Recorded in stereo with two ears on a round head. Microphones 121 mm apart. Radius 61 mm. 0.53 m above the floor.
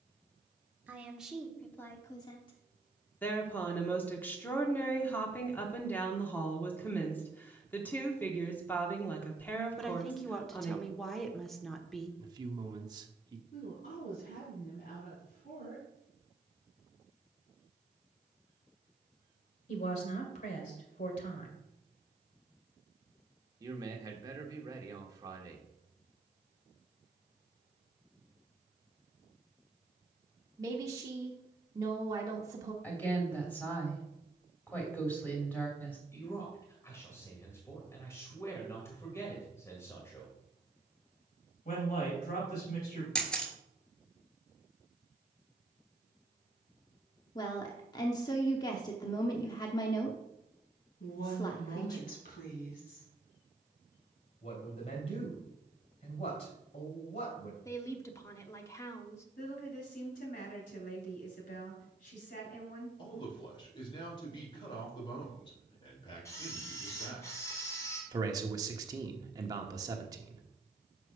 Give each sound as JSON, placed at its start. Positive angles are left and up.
{"t": 0.9, "sound": "a woman speaking", "side_deg": -15, "distance_m": 1.3}
{"t": 3.2, "sound": "a woman speaking", "side_deg": 15, "distance_m": 1.1}
{"t": 9.8, "sound": "a woman speaking", "side_deg": 0, "distance_m": 0.9}
{"t": 12.2, "sound": "a man speaking", "side_deg": -35, "distance_m": 0.8}
{"t": 13.5, "sound": "a woman speaking", "side_deg": 75, "distance_m": 3.5}
{"t": 19.7, "sound": "a woman speaking", "side_deg": 65, "distance_m": 2.0}
{"t": 23.6, "sound": "a man speaking", "side_deg": -30, "distance_m": 1.1}
{"t": 30.6, "sound": "a woman speaking", "side_deg": -30, "distance_m": 1.0}
{"t": 32.8, "sound": "a woman speaking", "side_deg": 15, "distance_m": 3.0}
{"t": 36.1, "sound": "a man speaking", "side_deg": 25, "distance_m": 2.0}
{"t": 41.6, "sound": "a man speaking", "side_deg": 65, "distance_m": 3.0}
{"t": 43.1, "sound": "a camera shutter", "side_deg": 10, "distance_m": 1.4}
{"t": 47.4, "sound": "a woman speaking", "side_deg": 30, "distance_m": 0.7}
{"t": 51.0, "sound": "a woman speaking", "side_deg": 75, "distance_m": 3.5}
{"t": 54.4, "sound": "a man speaking", "side_deg": 50, "distance_m": 3.5}
{"t": 57.6, "sound": "a woman speaking", "side_deg": 25, "distance_m": 0.8}
{"t": 59.4, "sound": "a woman speaking", "side_deg": 75, "distance_m": 3.0}
{"t": 63.0, "sound": "a man speaking", "side_deg": 40, "distance_m": 2.0}
{"t": 66.2, "sound": "a camera shutter", "side_deg": 25, "distance_m": 2.0}
{"t": 68.1, "sound": "a man speaking", "side_deg": -30, "distance_m": 0.9}